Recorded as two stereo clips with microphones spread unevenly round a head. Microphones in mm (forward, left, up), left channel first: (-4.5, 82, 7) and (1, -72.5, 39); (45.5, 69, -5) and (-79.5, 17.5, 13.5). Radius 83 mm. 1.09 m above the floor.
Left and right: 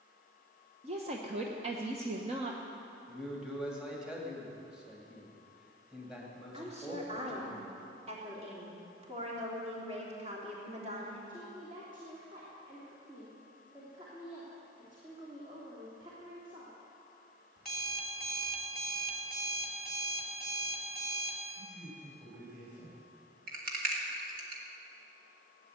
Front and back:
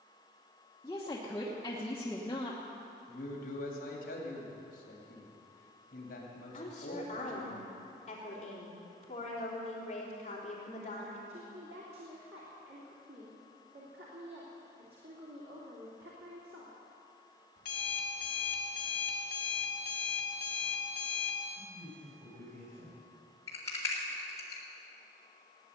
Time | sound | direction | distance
0.8 | a woman speaking | 35° right | 1.1 m
3.1 | a man speaking | straight ahead | 2.5 m
6.5 | a woman speaking | 30° right | 3.5 m
11.3 | a woman speaking | 155° right | 3 m
17.6 | an alarm clock | straight ahead | 2.5 m
21.6 | a man speaking | 170° right | 5 m
23.5 | a rattle | 50° right | 2.5 m